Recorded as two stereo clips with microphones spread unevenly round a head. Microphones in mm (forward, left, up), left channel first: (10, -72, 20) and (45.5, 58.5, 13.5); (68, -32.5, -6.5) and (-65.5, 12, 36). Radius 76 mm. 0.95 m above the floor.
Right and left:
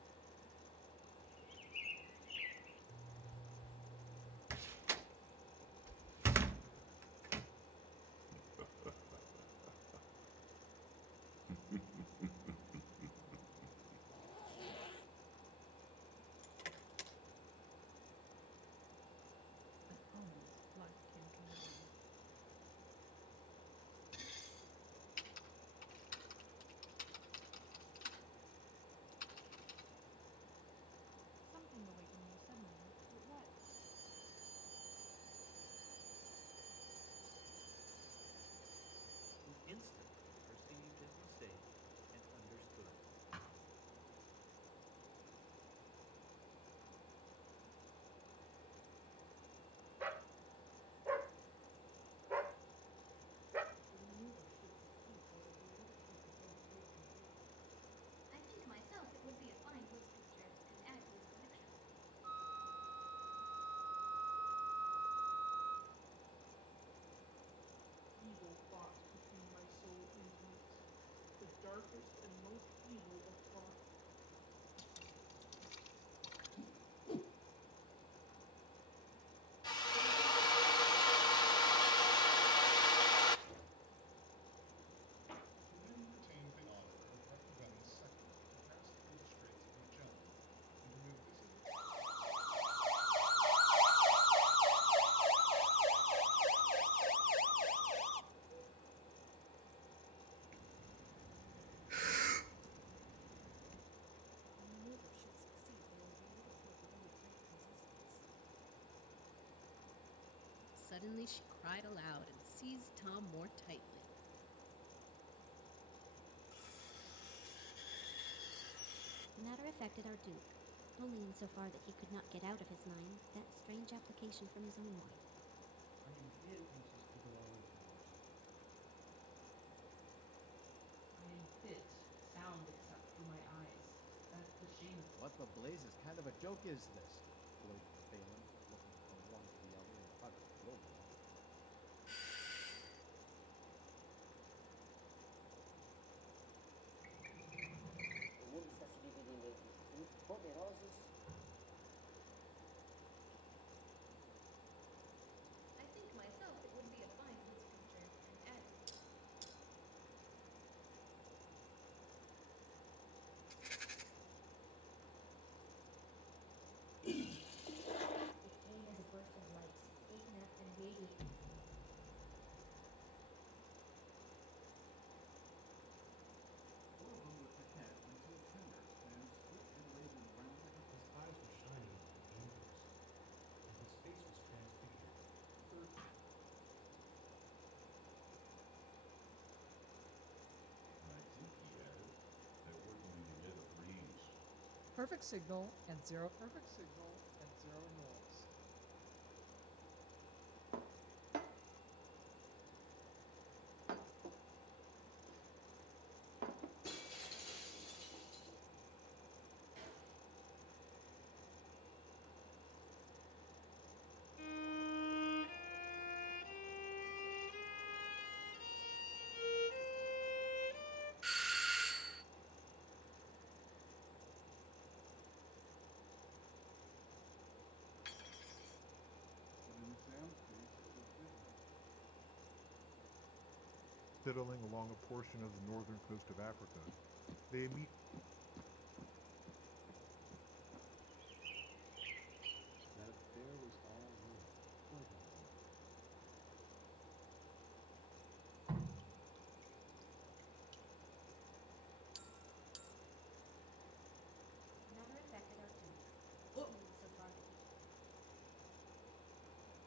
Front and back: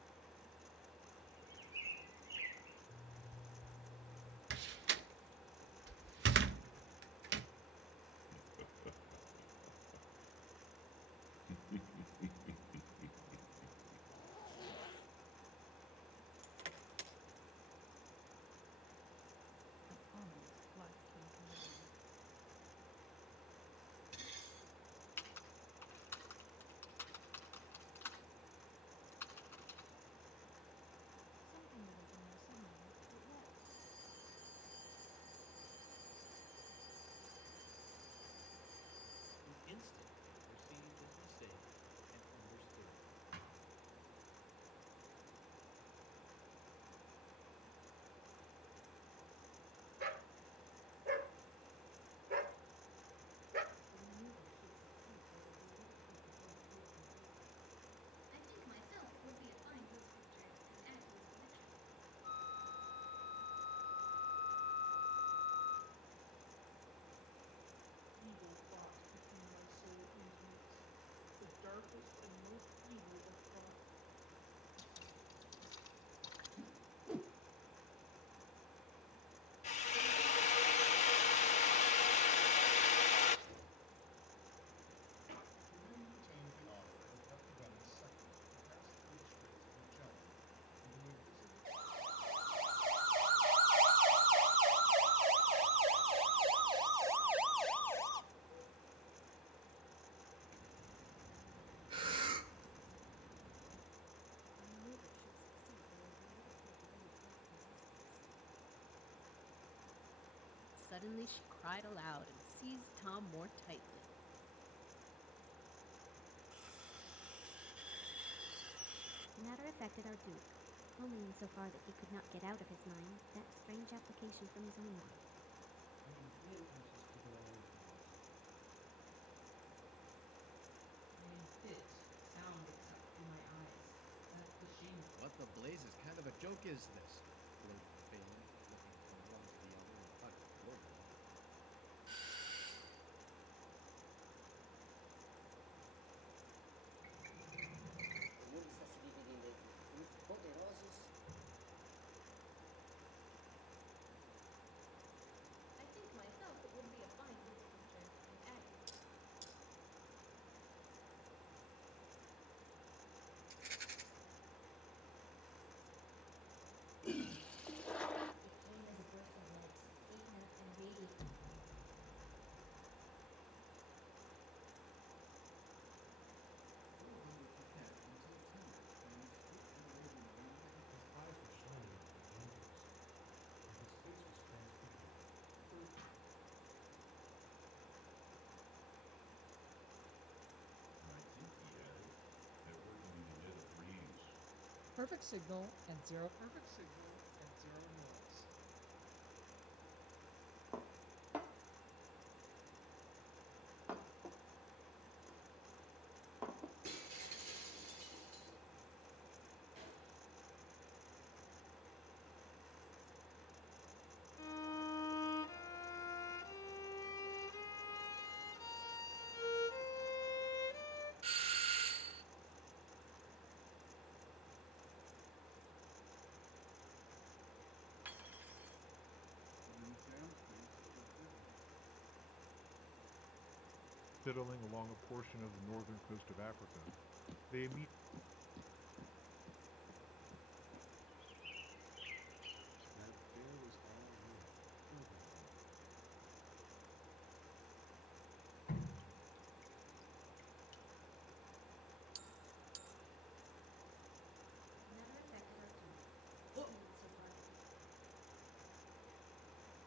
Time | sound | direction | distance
1.3 | a bird | 120° right | 1.3 m
2.9 | a zipper | 135° right | 3 m
4.5 | a door slam | 145° left | 0.5 m
8.3 | laughter | 10° left | 1.4 m
14.1 | a zipper | 60° right | 1.0 m
16.4 | crushing | 150° right | 2.5 m
19.9 | a woman speaking | 65° left | 0.8 m
21.5 | dishes clattering | 165° right | 5.5 m
25.2 | typing on a keyboard | 100° right | 1.9 m
31.4 | a woman speaking | straight ahead | 1.2 m
33.6 | a bell | 120° left | 2 m
39.5 | a man speaking | 5° left | 1.9 m
43.3 | a thud | 165° left | 2 m
50.0 | a dog barking | 150° left | 1.2 m
53.8 | a woman speaking | 175° left | 4.5 m
58.3 | a woman speaking | 160° left | 8 m
62.2 | a flute | straight ahead | 1.1 m
68.2 | a woman speaking | 175° right | 4 m
74.8 | dripping | 70° right | 3 m
76.6 | a whoosh | 100° right | 0.5 m
79.6 | a drill | 50° right | 1.3 m
83.5 | a drawer | straight behind | 8.5 m
85.7 | a man speaking | 65° left | 4.5 m
91.7 | a siren | 175° right | 4.5 m
98.5 | a cowbell | 150° right | 3.5 m
100.5 | breathing | 105° left | 1.1 m
104.4 | a woman speaking | 50° left | 1.8 m
110.8 | a woman speaking | 90° right | 0.7 m
116.5 | cutlery clinking | 115° right | 0.9 m
119.4 | a woman speaking | 75° left | 1.0 m
126.0 | a man speaking | 115° left | 7 m
131.2 | a woman speaking | 165° left | 6 m
135.2 | a man speaking | 175° right | 1.0 m
142.1 | a doorbell | 135° right | 1.8 m
147.0 | a squeak | straight behind | 0.8 m
148.4 | a man speaking | 175° left | 1.2 m
151.3 | dripping | 150° left | 4 m
155.8 | a woman speaking | 65° left | 3.5 m
158.9 | a bell | 120° left | 5 m
163.5 | a rattle | 170° left | 3 m
167.0 | a toilet flushing | 115° right | 0.6 m
168.4 | a woman speaking | 175° right | 4.5 m
171.2 | an explosion | 70° right | 0.6 m
177.0 | a man speaking | straight behind | 7.5 m
180.9 | a man speaking | 110° left | 4 m
186.0 | a thud | 170° left | 8 m
191.0 | a man speaking | 135° left | 6 m
195.0 | a woman speaking | 100° left | 0.8 m
196.4 | a woman speaking | 145° left | 1.6 m
200.7 | dishes clattering | 80° left | 1.6 m
206.8 | breaking glass | 170° right | 6.5 m
209.8 | a gunshot | 115° left | 5.5 m
214.4 | a violin | 85° right | 0.8 m
221.2 | a doorbell | 155° left | 0.6 m
228.1 | cutlery clinking | 125° right | 1.0 m
229.7 | a man speaking | 160° left | 2.5 m
234.2 | a man speaking | 55° right | 0.7 m
236.9 | footsteps | 115° right | 1.1 m
241.0 | a bird | 75° left | 2.5 m
242.9 | a man speaking | 150° left | 1.6 m
248.7 | dripping | 20° left | 1.4 m
252.2 | a bell | 155° left | 0.7 m
254.9 | a woman speaking | 160° left | 5 m
256.6 | a shout | 155° right | 1.8 m